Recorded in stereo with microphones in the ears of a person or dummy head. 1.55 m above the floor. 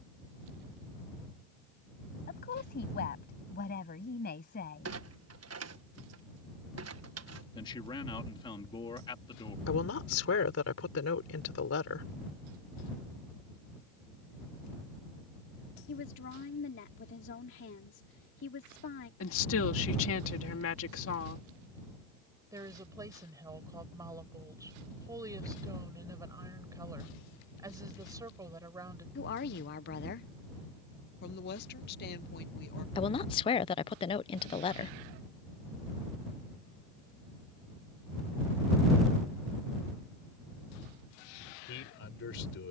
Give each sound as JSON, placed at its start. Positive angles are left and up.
{"t": 2.3, "sound": "a woman speaking", "side_deg": 50}
{"t": 4.8, "sound": "a clunk", "side_deg": -75}
{"t": 7.5, "sound": "a man speaking", "side_deg": 30}
{"t": 9.7, "sound": "a woman speaking", "side_deg": 75}
{"t": 15.9, "sound": "a woman speaking", "side_deg": 70}
{"t": 19.2, "sound": "a woman speaking", "side_deg": 80}
{"t": 22.5, "sound": "a woman speaking", "side_deg": -20}
{"t": 29.1, "sound": "a woman speaking", "side_deg": 60}
{"t": 31.2, "sound": "a woman speaking", "side_deg": 60}
{"t": 33.0, "sound": "a woman speaking", "side_deg": 30}
{"t": 41.7, "sound": "a man speaking", "side_deg": 70}